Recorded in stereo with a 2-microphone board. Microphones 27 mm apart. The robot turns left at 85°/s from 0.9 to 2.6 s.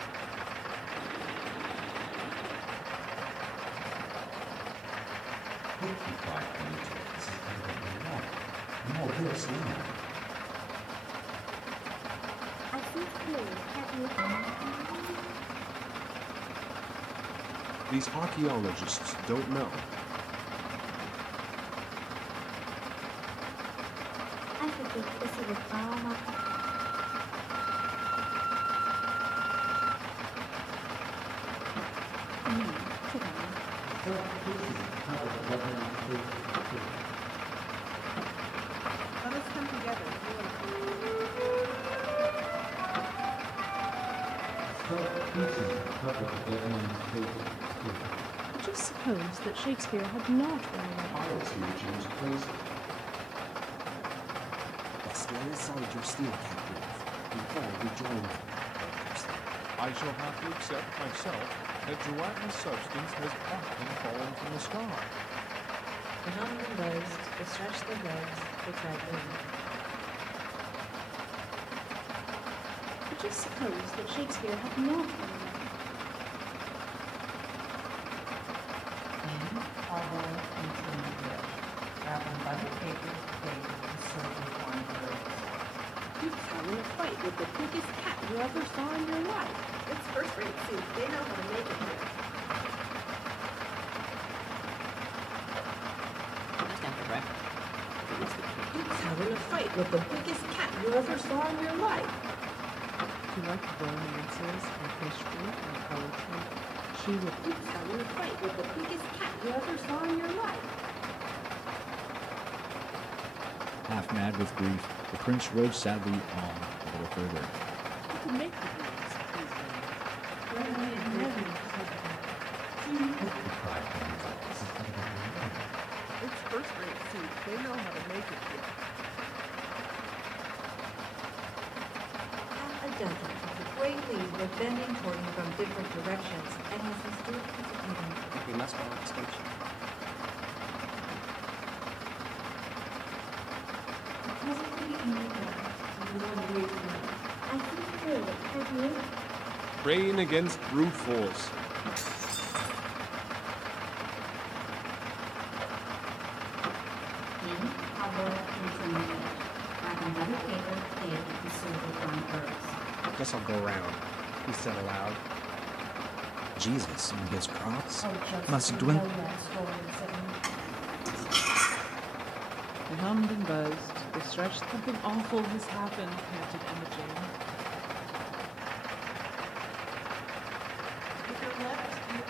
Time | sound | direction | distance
5.8 | a man speaking | 15° right (ahead or behind) | 6.5 m
12.7 | a woman speaking | 65° left (ahead or behind) | 1.7 m
14.2 | a bell | 85° right | 6.5 m
17.9 | a man speaking | 30° right (ahead or behind) | 1.1 m
24.6 | a woman speaking | 10° left (ahead or behind) | 2.5 m
26.2 | a flute | 15° left (ahead or behind) | 0.6 m
32.5 | a woman speaking | 30° right (ahead or behind) | 1.3 m
33.9 | a man speaking | 55° left (ahead or behind) | 8.5 m
39.2 | a woman speaking | 65° left (ahead or behind) | 2.0 m
40.6 | a flute | 75° left (ahead or behind) | 9.5 m
44.7 | a man speaking | 80° left | 6.5 m
48.5 | a woman speaking | 20° left (ahead or behind) | 0.7 m
51.0 | a man speaking | centre (ahead or behind) | 8.5 m
55.0 | a man speaking | 15° right (ahead or behind) | 1.6 m
59.8 | a man speaking | 30° right (ahead or behind) | 0.7 m
66.2 | a woman speaking | 5° right (ahead or behind) | 3 m
73.1 | a woman speaking | 35° right (ahead or behind) | 2 m
79.2 | a woman speaking | 55° right (ahead or behind) | 6 m
86.2 | a woman speaking | 55° right (ahead or behind) | 1.6 m
89.9 | a woman speaking | 10° left (ahead or behind) | 3.5 m
96.7 | a man speaking | 5° left (ahead or behind) | 1.5 m
98.7 | a woman speaking | 30° right (ahead or behind) | 3 m
103.3 | a woman speaking | 25° left (ahead or behind) | 0.7 m
107.4 | a woman speaking | 65° left (ahead or behind) | 3 m
113.9 | a man speaking | 15° right (ahead or behind) | 0.6 m
118.1 | a woman speaking | 5° left (ahead or behind) | 1.6 m
120.5 | a woman speaking | 55° right (ahead or behind) | 9 m
123.2 | a man speaking | 45° left (ahead or behind) | 5 m
126.2 | a woman speaking | 30° right (ahead or behind) | 0.8 m
132.6 | a woman speaking | 40° right (ahead or behind) | 3.5 m
138.3 | a man speaking | 40° right (ahead or behind) | 1.3 m
144.2 | a woman speaking | centre (ahead or behind) | 8.5 m
147.5 | a woman speaking | 45° right (ahead or behind) | 3 m
149.8 | a man speaking | 10° left (ahead or behind) | 0.7 m
152.0 | dishes clattering | 35° left (ahead or behind) | 9.5 m
157.4 | a woman speaking | 60° left (ahead or behind) | 7.5 m
163.2 | a man speaking | 35° left (ahead or behind) | 0.8 m
166.6 | a man speaking | 10° right (ahead or behind) | 0.5 m
168.0 | a woman speaking | 80° right | 4 m
170.4 | cutlery clinking | 15° left (ahead or behind) | 4 m
172.9 | a woman speaking | 55° left (ahead or behind) | 1.0 m
174.7 | a woman speaking | 25° right (ahead or behind) | 1.1 m
181.2 | a woman speaking | 55° left (ahead or behind) | 6.5 m